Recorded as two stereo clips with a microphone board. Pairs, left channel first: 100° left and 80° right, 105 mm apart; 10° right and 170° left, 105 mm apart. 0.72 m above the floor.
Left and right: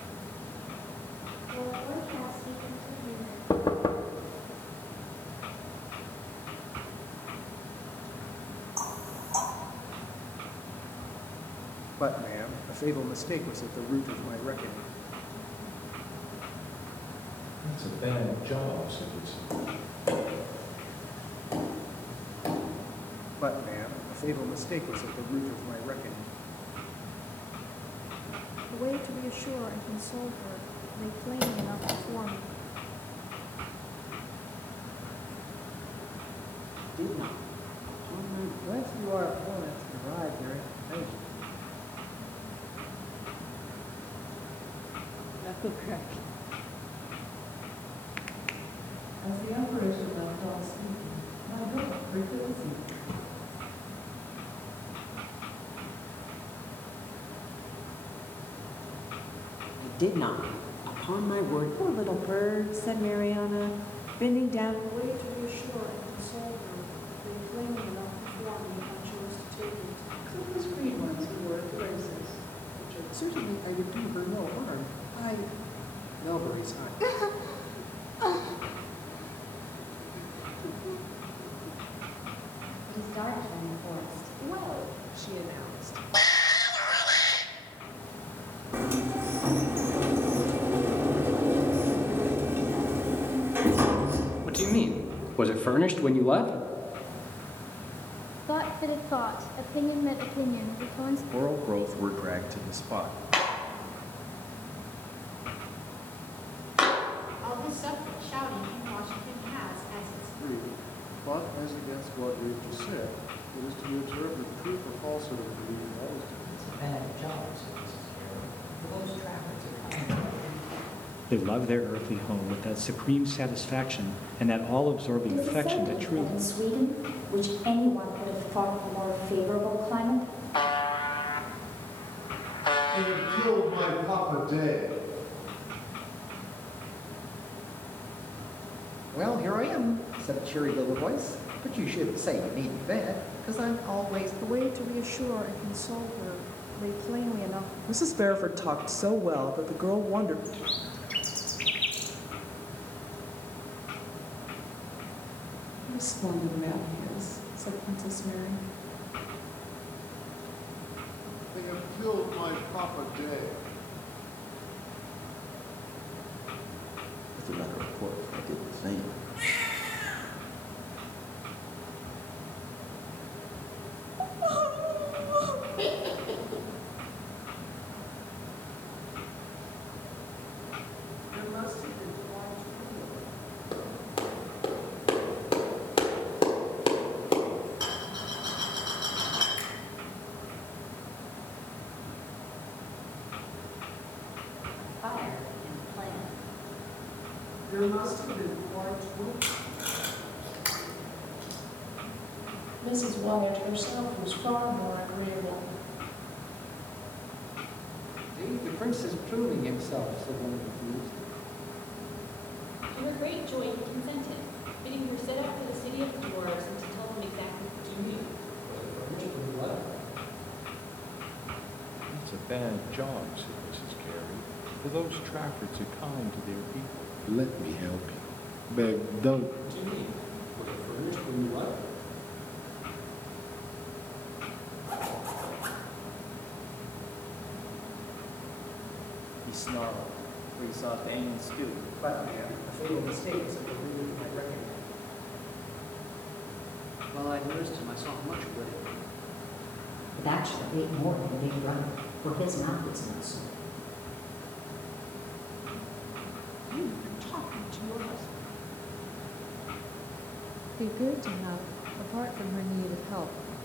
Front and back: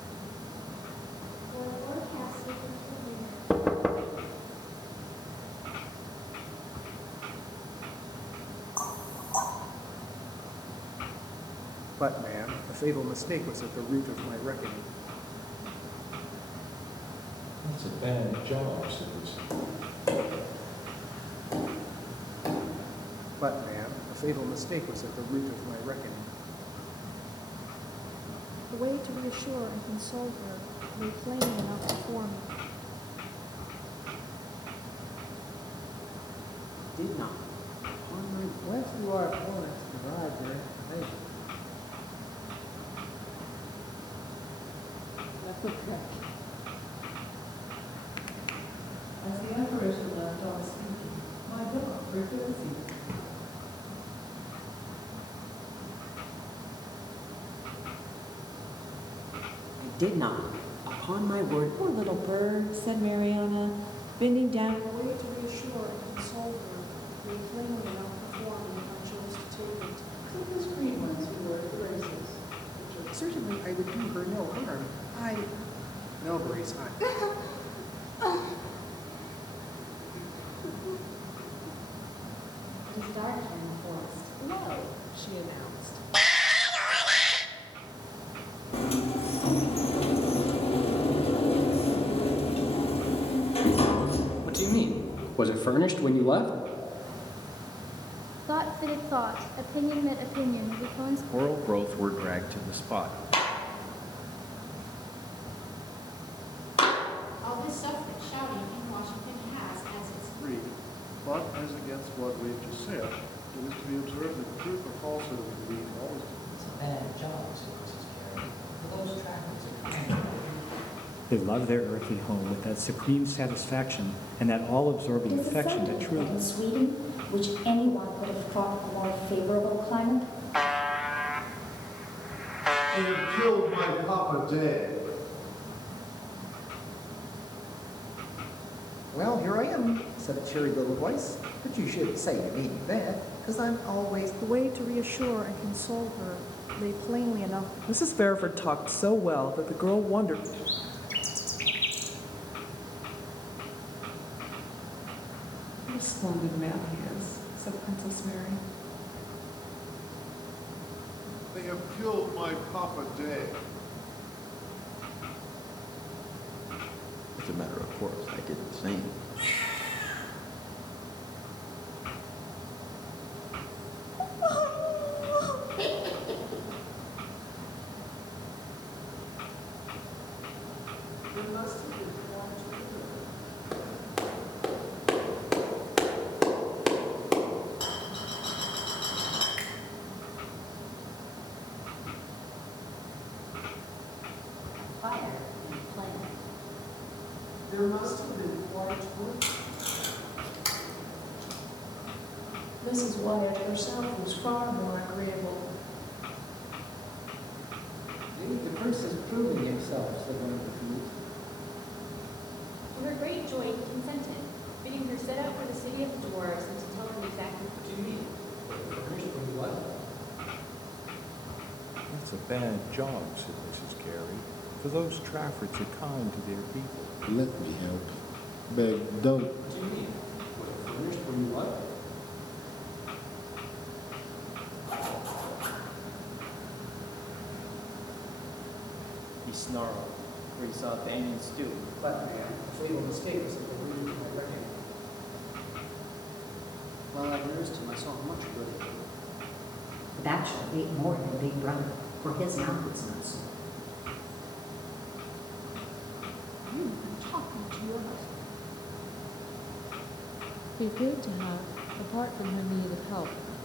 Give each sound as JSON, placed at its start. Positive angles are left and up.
{"t": 1.5, "sound": "a woman speaking", "azimuth_deg": 0, "distance_m": 3.0}
{"t": 3.5, "sound": "knocking", "azimuth_deg": 80, "distance_m": 0.7}
{"t": 8.8, "sound": "knocking", "azimuth_deg": -85, "distance_m": 1.1}
{"t": 12.0, "sound": "a man speaking", "azimuth_deg": 130, "distance_m": 0.6}
{"t": 17.6, "sound": "a man speaking", "azimuth_deg": 145, "distance_m": 2.0}
{"t": 19.5, "sound": "tapping", "azimuth_deg": 40, "distance_m": 2.5}
{"t": 23.4, "sound": "a man speaking", "azimuth_deg": 145, "distance_m": 0.7}
{"t": 28.7, "sound": "a woman speaking", "azimuth_deg": 155, "distance_m": 0.6}
{"t": 31.4, "sound": "a squeak", "azimuth_deg": -150, "distance_m": 0.8}
{"t": 36.8, "sound": "a woman speaking", "azimuth_deg": -65, "distance_m": 0.8}
{"t": 38.6, "sound": "a man speaking", "azimuth_deg": -20, "distance_m": 0.7}
{"t": 45.4, "sound": "a crack", "azimuth_deg": 25, "distance_m": 0.6}
{"t": 49.2, "sound": "a woman speaking", "azimuth_deg": -20, "distance_m": 4.5}
{"t": 52.9, "sound": "a splash", "azimuth_deg": 105, "distance_m": 2.5}
{"t": 59.8, "sound": "a woman speaking", "azimuth_deg": 130, "distance_m": 0.9}
{"t": 61.8, "sound": "a woman speaking", "azimuth_deg": 160, "distance_m": 0.9}
{"t": 64.8, "sound": "a woman speaking", "azimuth_deg": -145, "distance_m": 1.7}
{"t": 70.3, "sound": "a woman speaking", "azimuth_deg": 20, "distance_m": 3.0}
{"t": 73.1, "sound": "a man speaking", "azimuth_deg": 85, "distance_m": 1.1}
{"t": 77.0, "sound": "a gasp", "azimuth_deg": 45, "distance_m": 0.8}
{"t": 82.9, "sound": "a woman speaking", "azimuth_deg": 145, "distance_m": 2.5}
{"t": 84.4, "sound": "a woman speaking", "azimuth_deg": -35, "distance_m": 0.9}
{"t": 86.1, "sound": "a shout", "azimuth_deg": 85, "distance_m": 0.6}
{"t": 88.7, "sound": "a sliding door", "azimuth_deg": -10, "distance_m": 0.8}
{"t": 94.5, "sound": "a man speaking", "azimuth_deg": 25, "distance_m": 0.9}
{"t": 98.5, "sound": "a woman speaking", "azimuth_deg": 135, "distance_m": 0.7}
{"t": 101.3, "sound": "a man speaking", "azimuth_deg": -120, "distance_m": 0.7}
{"t": 103.3, "sound": "a clap", "azimuth_deg": 0, "distance_m": 3.0}
{"t": 107.4, "sound": "a woman speaking", "azimuth_deg": -5, "distance_m": 2.5}
{"t": 110.4, "sound": "a man speaking", "azimuth_deg": 60, "distance_m": 1.0}
{"t": 116.5, "sound": "a man speaking", "azimuth_deg": 40, "distance_m": 5.0}
{"t": 119.9, "sound": "a splash", "azimuth_deg": 5, "distance_m": 4.5}
{"t": 121.3, "sound": "a man speaking", "azimuth_deg": 30, "distance_m": 0.6}
{"t": 125.3, "sound": "a woman speaking", "azimuth_deg": -20, "distance_m": 2.0}
{"t": 130.5, "sound": "a buzzer", "azimuth_deg": 85, "distance_m": 0.6}
{"t": 132.9, "sound": "a man speaking", "azimuth_deg": -35, "distance_m": 4.0}
{"t": 139.1, "sound": "a man speaking", "azimuth_deg": -15, "distance_m": 1.0}
{"t": 144.4, "sound": "a woman speaking", "azimuth_deg": -130, "distance_m": 0.7}
{"t": 147.9, "sound": "a woman speaking", "azimuth_deg": -70, "distance_m": 0.5}
{"t": 150.4, "sound": "a bird", "azimuth_deg": 35, "distance_m": 0.9}
{"t": 155.9, "sound": "a woman speaking", "azimuth_deg": 60, "distance_m": 1.4}
{"t": 161.5, "sound": "a man speaking", "azimuth_deg": 80, "distance_m": 1.3}
{"t": 167.4, "sound": "a man speaking", "azimuth_deg": -110, "distance_m": 0.8}
{"t": 169.4, "sound": "a baby crying", "azimuth_deg": 10, "distance_m": 2.5}
{"t": 174.2, "sound": "crying", "azimuth_deg": -55, "distance_m": 0.5}
{"t": 175.8, "sound": "laughter", "azimuth_deg": 35, "distance_m": 1.8}
{"t": 181.3, "sound": "a woman speaking", "azimuth_deg": -5, "distance_m": 4.0}
{"t": 183.7, "sound": "a clap", "azimuth_deg": 75, "distance_m": 1.7}
{"t": 187.8, "sound": "a rattle", "azimuth_deg": -35, "distance_m": 3.5}
{"t": 189.6, "sound": "a finger snap", "azimuth_deg": 90, "distance_m": 1.8}
{"t": 194.8, "sound": "a woman speaking", "azimuth_deg": -150, "distance_m": 1.3}
{"t": 197.7, "sound": "a woman speaking", "azimuth_deg": 30, "distance_m": 5.0}
{"t": 199.4, "sound": "tape being pulled", "azimuth_deg": -5, "distance_m": 2.0}
{"t": 202.8, "sound": "a woman speaking", "azimuth_deg": -60, "distance_m": 2.5}
{"t": 208.3, "sound": "a man speaking", "azimuth_deg": -170, "distance_m": 1.7}
{"t": 212.9, "sound": "a woman speaking", "azimuth_deg": 115, "distance_m": 2.0}
{"t": 217.8, "sound": "a man speaking", "azimuth_deg": -115, "distance_m": 3.5}
{"t": 222.1, "sound": "a man speaking", "azimuth_deg": -140, "distance_m": 0.5}
{"t": 227.3, "sound": "a man speaking", "azimuth_deg": -10, "distance_m": 0.7}
{"t": 229.6, "sound": "a man speaking", "azimuth_deg": -50, "distance_m": 1.9}
{"t": 234.9, "sound": "a zipper", "azimuth_deg": -15, "distance_m": 1.8}
{"t": 239.4, "sound": "a man speaking", "azimuth_deg": 140, "distance_m": 1.0}
{"t": 242.0, "sound": "a man speaking", "azimuth_deg": 165, "distance_m": 2.5}
{"t": 247.1, "sound": "a man speaking", "azimuth_deg": -155, "distance_m": 1.4}
{"t": 250.2, "sound": "a woman speaking", "azimuth_deg": 100, "distance_m": 1.7}
{"t": 256.6, "sound": "a woman speaking", "azimuth_deg": -170, "distance_m": 0.6}
{"t": 260.8, "sound": "a woman speaking", "azimuth_deg": -35, "distance_m": 0.6}